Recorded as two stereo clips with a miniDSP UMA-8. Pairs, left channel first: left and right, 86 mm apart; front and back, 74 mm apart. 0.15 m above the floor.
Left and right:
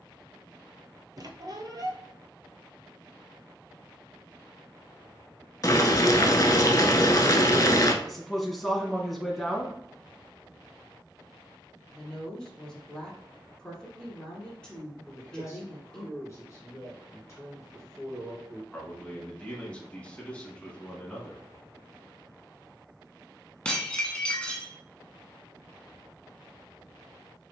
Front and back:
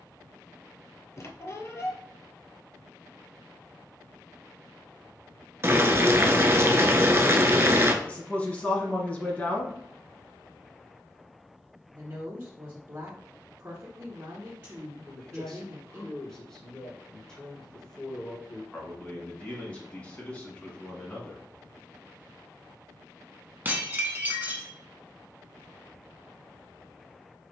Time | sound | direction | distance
1.2 | a squeak | 50° right | 0.6 m
5.6 | boiling | 130° left | 0.5 m
8.0 | a woman speaking | straight ahead | 1.1 m
11.9 | a woman speaking | 160° left | 1.2 m
15.1 | a man speaking | 75° left | 1.7 m
18.7 | a man speaking | 40° left | 1.3 m
23.6 | dishes clattering | 150° left | 0.8 m